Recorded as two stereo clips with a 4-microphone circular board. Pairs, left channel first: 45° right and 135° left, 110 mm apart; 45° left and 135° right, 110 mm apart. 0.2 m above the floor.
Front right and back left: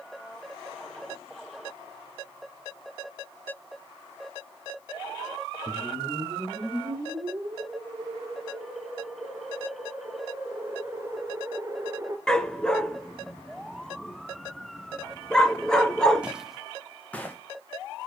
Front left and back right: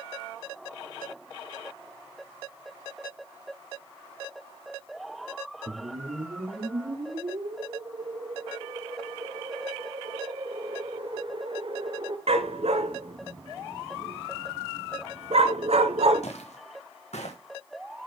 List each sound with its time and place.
5.7 s a whoosh: 165° right, 2 m
12.3 s a dog barking: 125° right, 1.3 m
16.2 s footsteps: 55° left, 2.5 m; by 17.4 s 30° left, 3 m